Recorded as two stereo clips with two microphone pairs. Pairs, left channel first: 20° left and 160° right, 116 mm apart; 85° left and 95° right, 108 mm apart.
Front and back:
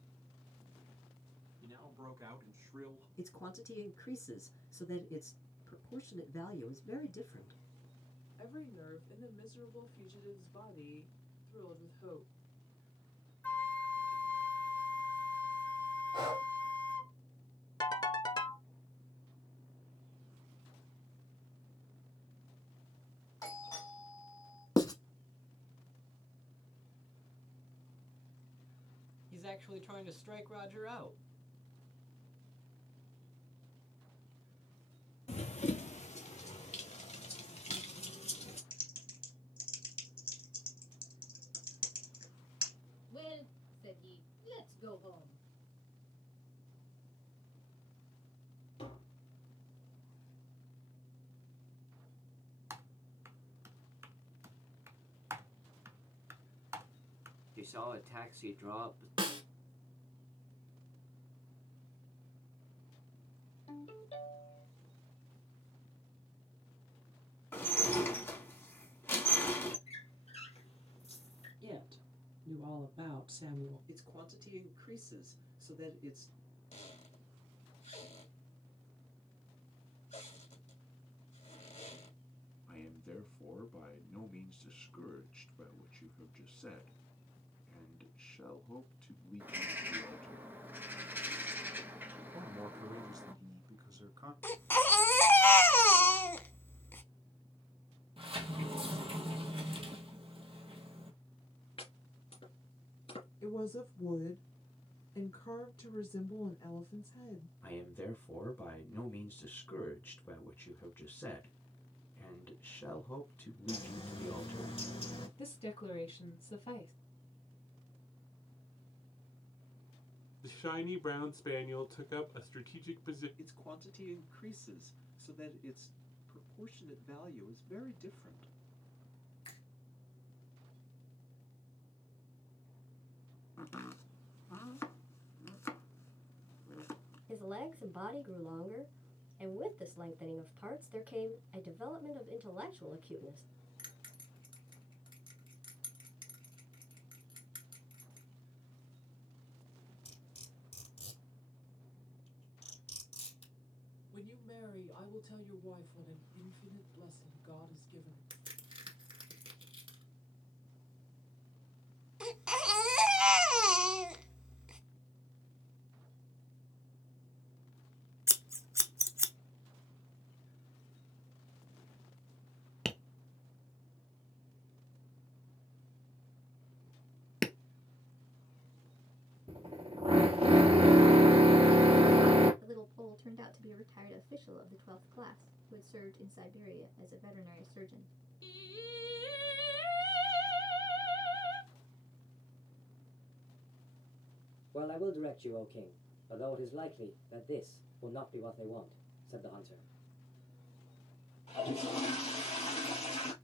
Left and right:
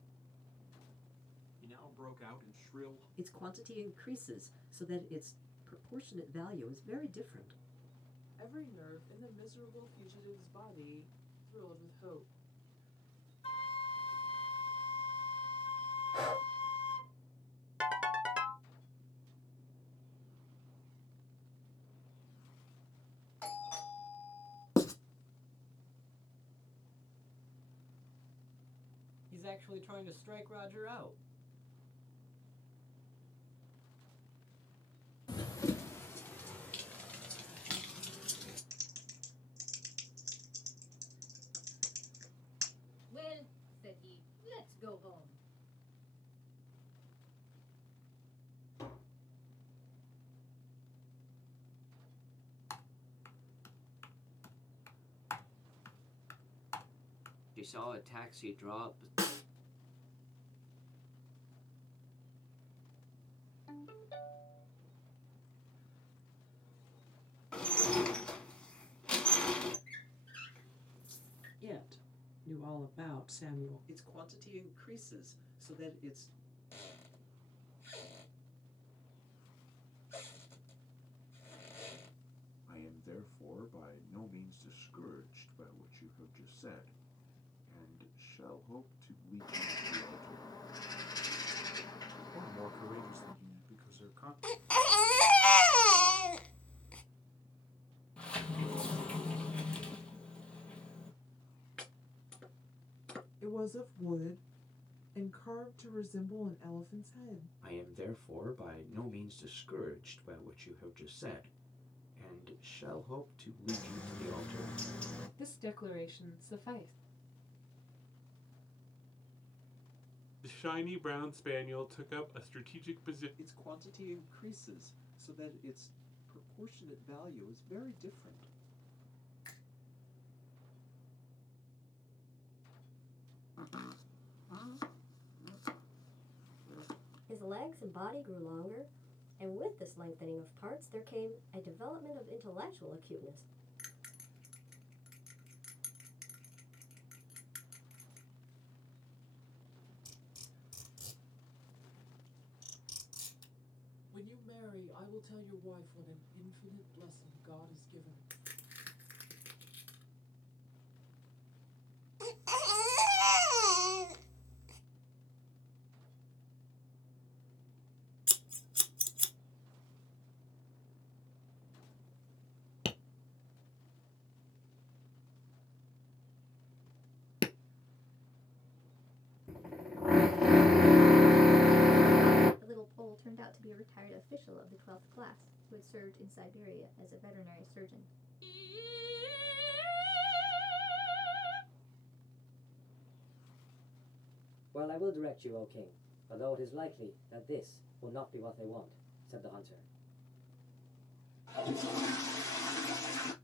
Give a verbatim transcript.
He now broke out in shrill... Its quantity increases so that its proportionate value is very different. Every nerve in the miserable fugitive's body thrilled with hope. He's actually trying to strike Roger out. Well, said he, let's go home. They saw a taxi draw up. It knew all about Samuel. Its quantity increases so that it's... I am therefore by no means discouraged by what you have just said, and shall hope to lead you to the altar. Or more courageous than he, because her con... It was of wood, and carved to resemble an elephant's head. I am therefore by no means discouraged by what you have just said, and shall hope to lead you to the altar. This declaration sufficed. The shiny brown spaniel took up a strategic position. Its quantity increases so that its proportionate value is very different. His legs and body grew longer, and with this lengthening of parts there came a development of intellectual acuteness. When you marry, I will tell your wife what an infinite blessing God has given. Turned out to be a retired official of the twelfth class who had served in Siberia as a veterinary surgeon. Well, I will direct you, O king, although it is likely that this will not be what they want, said the hunter.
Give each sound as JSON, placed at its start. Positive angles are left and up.
{"t": 1.6, "sound": "a man speaking", "azimuth_deg": -155, "distance_m": 2.0}
{"t": 3.2, "sound": "a man speaking", "azimuth_deg": -20, "distance_m": 1.8}
{"t": 8.4, "sound": "a woman speaking", "azimuth_deg": 50, "distance_m": 2.0}
{"t": 13.4, "sound": "a flute", "azimuth_deg": 85, "distance_m": 0.6}
{"t": 16.1, "sound": "breathing", "azimuth_deg": 170, "distance_m": 2.0}
{"t": 17.8, "sound": "a ringtone", "azimuth_deg": -15, "distance_m": 0.9}
{"t": 23.4, "sound": "a doorbell", "azimuth_deg": 30, "distance_m": 2.0}
{"t": 24.8, "sound": "writing", "azimuth_deg": 50, "distance_m": 0.8}
{"t": 29.3, "sound": "a man speaking", "azimuth_deg": -75, "distance_m": 1.3}
{"t": 35.3, "sound": "running footsteps", "azimuth_deg": 40, "distance_m": 0.6}
{"t": 38.7, "sound": "typing on a keyboard", "azimuth_deg": -145, "distance_m": 2.5}
{"t": 43.1, "sound": "a woman speaking", "azimuth_deg": 10, "distance_m": 2.0}
{"t": 48.8, "sound": "tapping", "azimuth_deg": 30, "distance_m": 2.5}
{"t": 52.7, "sound": "typing on a keyboard", "azimuth_deg": 135, "distance_m": 0.6}
{"t": 57.6, "sound": "a man speaking", "azimuth_deg": 170, "distance_m": 1.2}
{"t": 59.2, "sound": "a snare drum", "azimuth_deg": -145, "distance_m": 1.1}
{"t": 63.7, "sound": "a ringtone", "azimuth_deg": 30, "distance_m": 3.0}
{"t": 67.5, "sound": "dishes clattering", "azimuth_deg": 25, "distance_m": 0.9}
{"t": 69.9, "sound": "a squeak", "azimuth_deg": 10, "distance_m": 3.0}
{"t": 71.6, "sound": "a woman speaking", "azimuth_deg": 175, "distance_m": 2.0}
{"t": 73.9, "sound": "a man speaking", "azimuth_deg": 165, "distance_m": 2.0}
{"t": 76.7, "sound": "a squeak", "azimuth_deg": 15, "distance_m": 3.0}
{"t": 82.7, "sound": "a man speaking", "azimuth_deg": 90, "distance_m": 1.3}
{"t": 89.4, "sound": "a bird", "azimuth_deg": 125, "distance_m": 0.8}
{"t": 92.3, "sound": "a man speaking", "azimuth_deg": -140, "distance_m": 1.2}
{"t": 94.4, "sound": "a baby crying", "azimuth_deg": 35, "distance_m": 0.5}
{"t": 98.2, "sound": "a sliding door", "azimuth_deg": 160, "distance_m": 1.1}
{"t": 101.8, "sound": "chopping", "azimuth_deg": 5, "distance_m": 3.0}
{"t": 103.4, "sound": "a woman speaking", "azimuth_deg": 25, "distance_m": 1.7}
{"t": 107.6, "sound": "a man speaking", "azimuth_deg": 5, "distance_m": 1.5}
{"t": 113.7, "sound": "a bird", "azimuth_deg": 10, "distance_m": 1.5}
{"t": 115.4, "sound": "a woman speaking", "azimuth_deg": 35, "distance_m": 3.5}
{"t": 120.4, "sound": "a man speaking", "azimuth_deg": 5, "distance_m": 1.3}
{"t": 123.4, "sound": "a man speaking", "azimuth_deg": 70, "distance_m": 1.6}
{"t": 129.4, "sound": "a finger snap", "azimuth_deg": 45, "distance_m": 2.5}
{"t": 133.6, "sound": "chopping", "azimuth_deg": 65, "distance_m": 0.6}
{"t": 137.3, "sound": "a woman speaking", "azimuth_deg": -110, "distance_m": 1.3}
{"t": 143.8, "sound": "a bell", "azimuth_deg": 180, "distance_m": 1.3}
{"t": 150.1, "sound": "cutlery clinking", "azimuth_deg": 35, "distance_m": 3.0}
{"t": 154.1, "sound": "a woman speaking", "azimuth_deg": 55, "distance_m": 2.0}
{"t": 158.3, "sound": "a crack", "azimuth_deg": -165, "distance_m": 1.2}
{"t": 162.2, "sound": "a baby crying", "azimuth_deg": -80, "distance_m": 0.6}
{"t": 168.3, "sound": "scissors", "azimuth_deg": -95, "distance_m": 0.5}
{"t": 172.8, "sound": "tapping", "azimuth_deg": 100, "distance_m": 0.7}
{"t": 179.5, "sound": "a drill", "azimuth_deg": 175, "distance_m": 1.4}
{"t": 182.6, "sound": "a woman speaking", "azimuth_deg": -140, "distance_m": 1.5}
{"t": 188.4, "sound": "singing", "azimuth_deg": 55, "distance_m": 0.6}
{"t": 194.7, "sound": "a man speaking", "azimuth_deg": 35, "distance_m": 2.5}
{"t": 201.5, "sound": "a toilet flushing", "azimuth_deg": 30, "distance_m": 2.0}